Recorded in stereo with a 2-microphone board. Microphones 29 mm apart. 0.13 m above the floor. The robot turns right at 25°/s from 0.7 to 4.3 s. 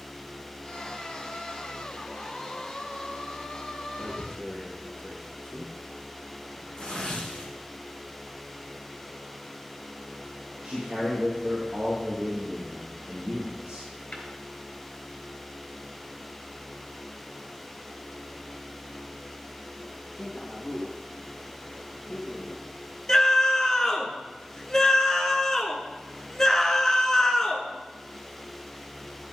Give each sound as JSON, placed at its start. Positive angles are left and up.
{"t": 4.0, "sound": "tearing paper", "side_deg": 35, "distance_m": 3.0}
{"t": 10.6, "sound": "a man speaking", "side_deg": -40, "distance_m": 3.0}
{"t": 14.1, "sound": "tapping", "side_deg": 50, "distance_m": 2.5}
{"t": 20.2, "sound": "a man speaking", "side_deg": 25, "distance_m": 1.6}
{"t": 23.1, "sound": "a scream", "side_deg": 20, "distance_m": 1.4}